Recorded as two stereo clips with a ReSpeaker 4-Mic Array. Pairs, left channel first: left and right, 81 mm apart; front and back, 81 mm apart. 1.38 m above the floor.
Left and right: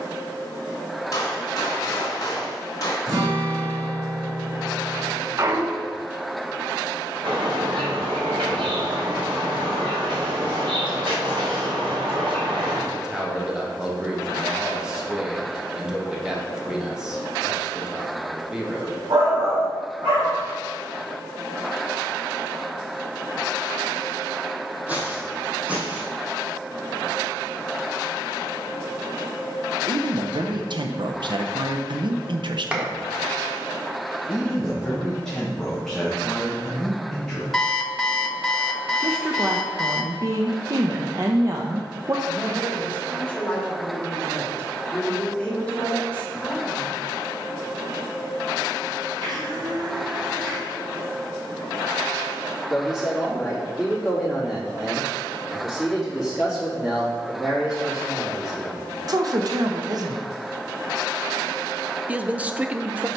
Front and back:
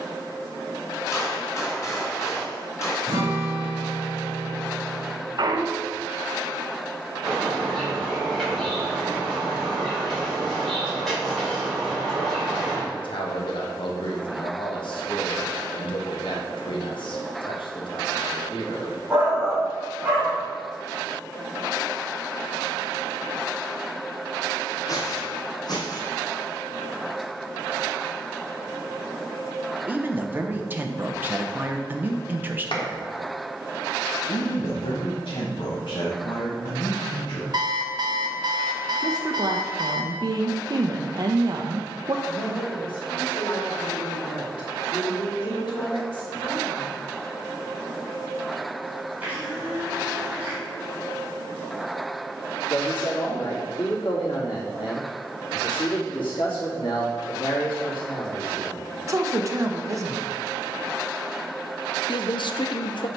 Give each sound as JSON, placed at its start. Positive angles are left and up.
{"t": 1.1, "sound": "a gunshot", "azimuth_deg": 50, "distance_m": 2.5}
{"t": 3.1, "sound": "a guitar", "azimuth_deg": -130, "distance_m": 3.5}
{"t": 5.4, "sound": "a clunk", "azimuth_deg": -145, "distance_m": 0.7}
{"t": 7.2, "sound": "a bird", "azimuth_deg": -90, "distance_m": 3.5}
{"t": 12.9, "sound": "a man speaking", "azimuth_deg": -10, "distance_m": 1.7}
{"t": 19.1, "sound": "a shout", "azimuth_deg": -100, "distance_m": 3.5}
{"t": 24.9, "sound": "footsteps", "azimuth_deg": -25, "distance_m": 2.0}
{"t": 29.9, "sound": "a man speaking", "azimuth_deg": -115, "distance_m": 0.9}
{"t": 32.7, "sound": "a clap", "azimuth_deg": -15, "distance_m": 1.6}
{"t": 34.3, "sound": "a man speaking", "azimuth_deg": 5, "distance_m": 1.3}
{"t": 37.5, "sound": "an alarm clock", "azimuth_deg": 175, "distance_m": 1.2}
{"t": 39.0, "sound": "a woman speaking", "azimuth_deg": -140, "distance_m": 0.7}
{"t": 42.2, "sound": "a woman speaking", "azimuth_deg": 15, "distance_m": 3.0}
{"t": 49.2, "sound": "a blender", "azimuth_deg": -110, "distance_m": 3.0}
{"t": 52.7, "sound": "a man speaking", "azimuth_deg": -5, "distance_m": 3.0}
{"t": 59.1, "sound": "a man speaking", "azimuth_deg": -130, "distance_m": 1.0}
{"t": 62.1, "sound": "a man speaking", "azimuth_deg": -15, "distance_m": 0.6}